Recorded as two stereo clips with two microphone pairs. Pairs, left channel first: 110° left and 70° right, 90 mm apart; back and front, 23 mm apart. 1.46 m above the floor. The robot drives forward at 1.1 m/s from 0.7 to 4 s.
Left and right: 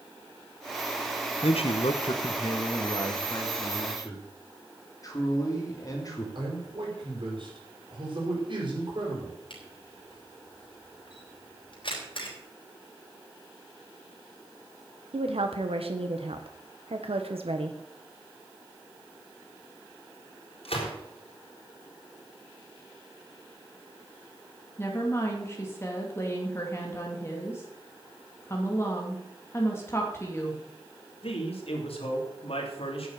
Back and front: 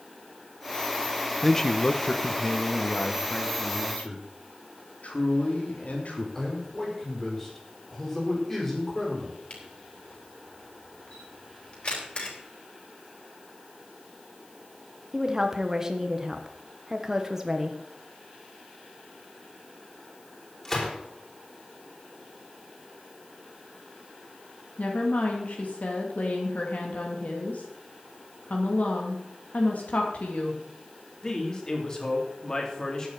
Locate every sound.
1.4 s a man speaking: 95° left, 1.0 m; by 6.2 s 160° left, 3 m
6.3 s a man speaking: 100° right, 5 m
9.5 s a camera shutter: 140° left, 4 m
15.1 s a woman speaking: 70° right, 1.2 m
20.6 s a gunshot: 110° left, 4 m
24.8 s a woman speaking: 175° left, 2.5 m
31.2 s a man speaking: 120° left, 3 m